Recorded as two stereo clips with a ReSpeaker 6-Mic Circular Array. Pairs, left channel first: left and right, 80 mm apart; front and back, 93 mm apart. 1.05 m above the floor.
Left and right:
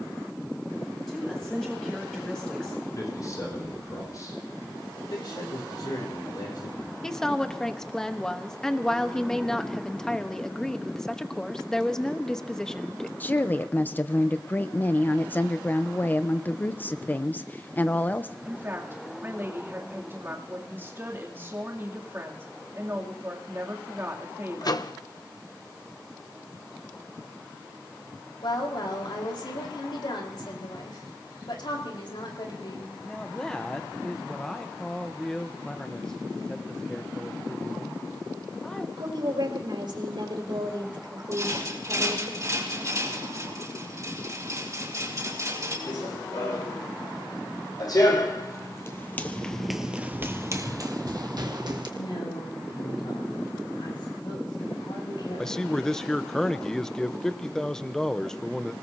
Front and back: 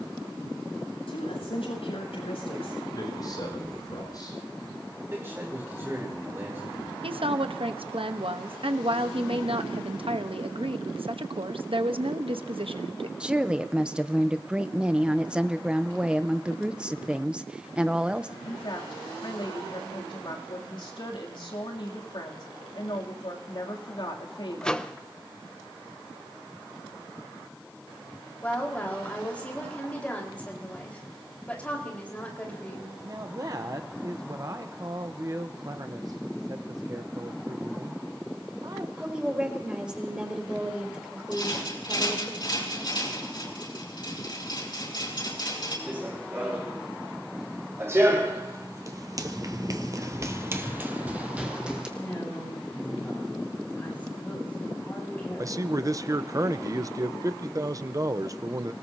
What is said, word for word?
Two essential characteristics. fifty-seven across. Dick said was deserted in Atlanta. He saw what Frank's plan was, and while he may not have entirely agreed with such a course, there was no disposition to. Surely it must have learned a great many on its underground way among the roots of things, and all else. In fact, my lady had moved him up when he stood in sore need of friends, and Oglethorpe never forgot a favor. Well, well, I will see what can be done, said the wife. But talking is not good for you. Now that is what I call real cleverness, said the Scarecrow approvingly. I hope you will recognize the inevitability of the conclusion that it is. Acción! I see where this here Carnegie is give fifty thousand dollars for one of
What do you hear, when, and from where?
1.1 s a woman speaking: 5° left, 8.5 m
3.0 s a man speaking: 45° left, 9 m
5.0 s a man speaking: 115° left, 3.5 m
7.0 s a woman speaking: 175° left, 1.0 m
13.2 s a woman speaking: 115° left, 0.6 m
18.4 s a woman speaking: 30° right, 2.5 m
24.6 s a microwave: 80° left, 0.8 m
28.4 s a woman speaking: 70° left, 4.5 m
33.0 s a man speaking: 165° left, 0.8 m
39.0 s a woman speaking: 100° right, 5 m
41.3 s a rattle: 40° right, 4.5 m
45.9 s running footsteps: 110° left, 4.5 m; by 51.9 s 100° right, 2.5 m
52.0 s a man speaking: 70° left, 9.5 m
55.4 s a man speaking: 170° left, 0.7 m